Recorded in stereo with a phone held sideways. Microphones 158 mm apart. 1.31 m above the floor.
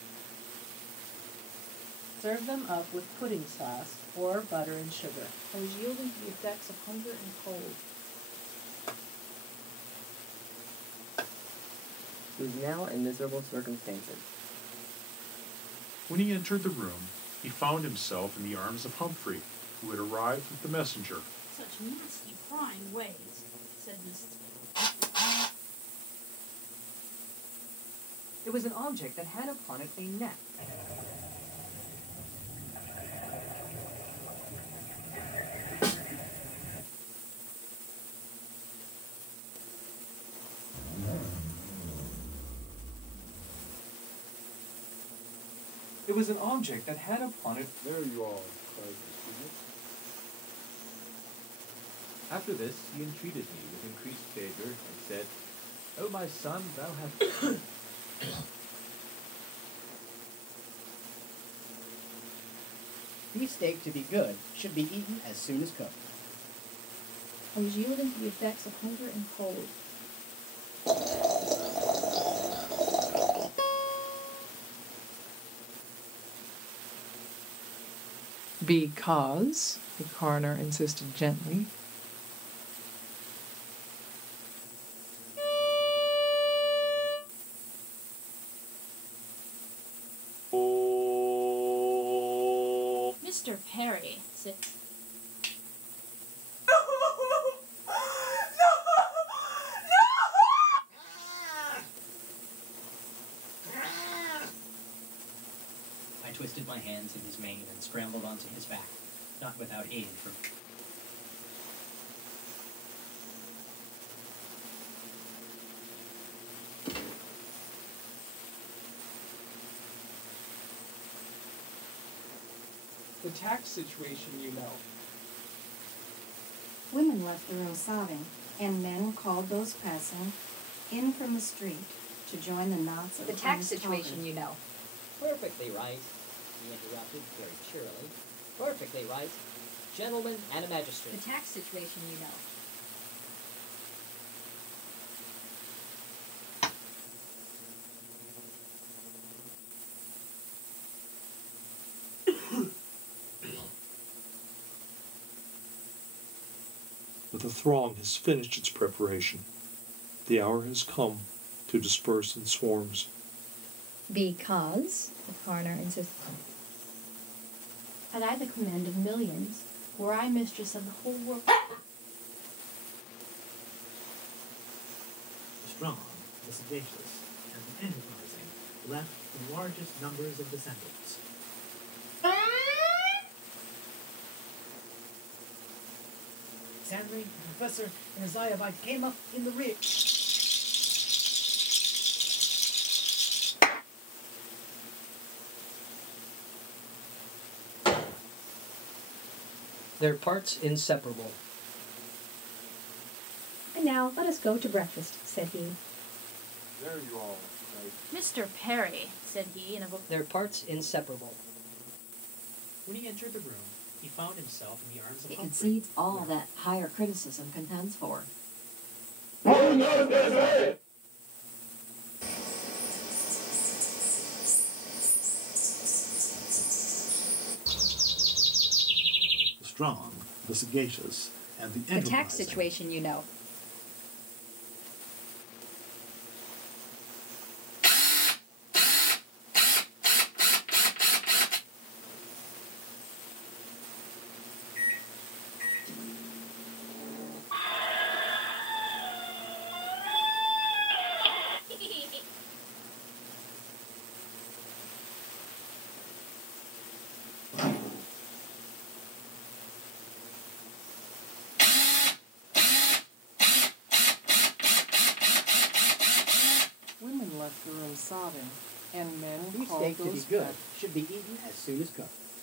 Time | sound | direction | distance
2.2 | a woman speaking | 20° right (ahead or behind) | 1.6 m
5.5 | a woman speaking | 20° left (ahead or behind) | 1.6 m
8.9 | chopping | 25° left (ahead or behind) | 1.7 m
12.4 | a man speaking | 15° right (ahead or behind) | 0.8 m
16.1 | a man speaking | 5° left (ahead or behind) | 1.0 m
21.5 | a woman speaking | 45° left (ahead or behind) | 2 m
24.8 | a camera shutter | 30° left (ahead or behind) | 0.7 m
28.4 | a man speaking | 25° left (ahead or behind) | 1.0 m
30.6 | breathing | 55° left (ahead or behind) | 2.0 m
35.8 | a snare drum | 20° left (ahead or behind) | 1.4 m
40.7 | a zipper | 75° left (ahead or behind) | 1.7 m
46.1 | a man speaking | 60° left (ahead or behind) | 1.8 m
47.8 | a man speaking | 45° left (ahead or behind) | 1.5 m
52.3 | a man speaking | 5° right (ahead or behind) | 0.7 m
57.2 | a cough | 40° left (ahead or behind) | 2 m
63.3 | a man speaking | 60° left (ahead or behind) | 0.9 m
67.5 | a woman speaking | 75° left (ahead or behind) | 0.9 m
70.9 | boiling | centre (ahead or behind) | 0.7 m
73.6 | a guitar | 60° left (ahead or behind) | 0.7 m
78.6 | a woman speaking | centre (ahead or behind) | 0.5 m
85.4 | a violin | 65° left (ahead or behind) | 0.7 m
90.5 | singing | 5° left (ahead or behind) | 0.5 m
93.2 | a woman speaking | 35° left (ahead or behind) | 0.9 m
94.6 | a finger snap | 10° right (ahead or behind) | 1.4 m
96.7 | a scream | 20° left (ahead or behind) | 0.5 m
100.9 | a cat meowing | 55° left (ahead or behind) | 1.8 m
106.2 | a man speaking | 55° left (ahead or behind) | 2.0 m
110.4 | a finger snap | 75° left (ahead or behind) | 1.4 m
116.8 | a gunshot | 35° left (ahead or behind) | 0.7 m
123.2 | a woman speaking | 35° left (ahead or behind) | 1.3 m
126.9 | a woman speaking | 50° left (ahead or behind) | 2 m
133.3 | a woman speaking | 10° right (ahead or behind) | 1.4 m
135.2 | a man speaking | 45° left (ahead or behind) | 1.0 m
141.1 | a woman speaking | 70° left (ahead or behind) | 1.4 m
146.6 | tapping | 45° left (ahead or behind) | 0.7 m
152.3 | a cough | 85° left | 1.1 m
157.3 | a man speaking | 45° right (ahead or behind) | 0.5 m
164.1 | a woman speaking | 65° right (ahead or behind) | 0.7 m
166.2 | a microwave | 40° left (ahead or behind) | 2 m
168.1 | a woman speaking | 60° left (ahead or behind) | 1.0 m
171.5 | a dog barking | 35° left (ahead or behind) | 2.5 m
175.6 | a man speaking | 15° left (ahead or behind) | 1.4 m
182.2 | an alarm | 55° left (ahead or behind) | 1.4 m
186.8 | a man speaking | 65° left (ahead or behind) | 0.9 m
189.8 | a rattle | 50° left (ahead or behind) | 0.5 m
193.6 | a clap | 70° left (ahead or behind) | 1.0 m
197.8 | a gunshot | 35° left (ahead or behind) | 0.8 m
200.0 | a man speaking | 35° left (ahead or behind) | 0.8 m
203.7 | a woman speaking | 45° left (ahead or behind) | 1.1 m
206.8 | a man speaking | 5° right (ahead or behind) | 1.5 m
208.1 | a woman speaking | 10° right (ahead or behind) | 0.6 m
210.1 | a man speaking | 50° left (ahead or behind) | 0.6 m
212.9 | a man speaking | 60° left (ahead or behind) | 1.6 m
215.3 | a woman speaking | 55° left (ahead or behind) | 2.0 m
219.4 | a shout | 60° left (ahead or behind) | 0.8 m
222.2 | a bird | 65° left (ahead or behind) | 1.7 m
227.7 | a bird | 45° right (ahead or behind) | 0.7 m
229.6 | a man speaking | 35° right (ahead or behind) | 0.6 m
231.9 | a woman speaking | 60° left (ahead or behind) | 0.6 m
237.8 | a drill | 70° left (ahead or behind) | 1.6 m
244.8 | a microwave | 80° left | 1.7 m
247.5 | a squeak | 35° left (ahead or behind) | 0.7 m
251.7 | a giggle | 35° right (ahead or behind) | 1.6 m
257.5 | a microwave | 55° left (ahead or behind) | 0.7 m
261.6 | a drill | 55° left (ahead or behind) | 1.9 m
267.0 | a woman speaking | 40° right (ahead or behind) | 0.6 m
269.5 | a man speaking | 50° right (ahead or behind) | 0.5 m